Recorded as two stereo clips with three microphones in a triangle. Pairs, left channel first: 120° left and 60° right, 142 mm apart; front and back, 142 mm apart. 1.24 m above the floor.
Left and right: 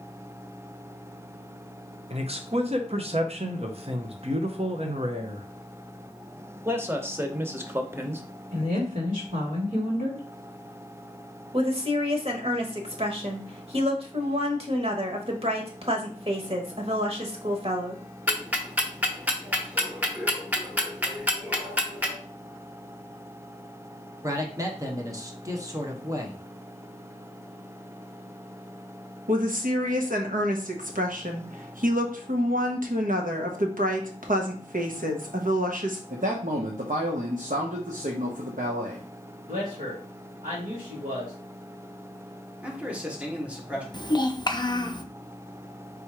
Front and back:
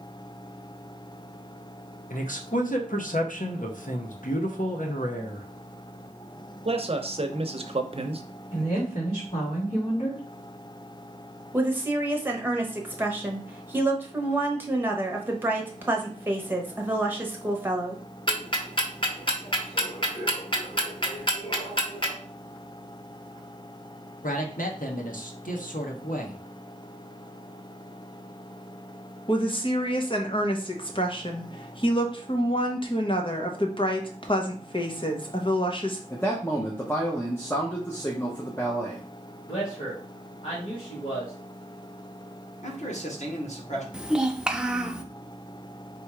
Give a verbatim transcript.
an exquisite perception of things beautiful and rare. Bless us, said Missus Clubpins. And they had finished plowing, he wondered? With a serious and earnest expression, he looked from one to another of the bright, pleasant faces of the luscious schoolfellow. Braddock met them in a stiff sort of way. With a serious and earnest expression, he looked from one to another of the bright, pleasant faces of the luscious... At that moment, the violin sounded the signal for the ballet. Bless her. I knew she was. After assisting in the suppression...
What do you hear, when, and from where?
2.1 s a man speaking: 15° right, 0.8 m
6.7 s a man speaking: 135° right, 0.8 m
8.5 s a woman speaking: 35° right, 2.5 m
11.5 s a woman speaking: 105° right, 1.0 m
18.3 s ticking: 10° left, 1.1 m
24.2 s a man speaking: 5° left, 0.8 m
29.3 s a woman speaking: 50° right, 1.0 m
36.1 s a man speaking: 75° right, 0.9 m
39.5 s a man speaking: 45° right, 1.6 m
42.6 s a man speaking: 20° left, 1.3 m
43.9 s a child speaking: 100° left, 0.6 m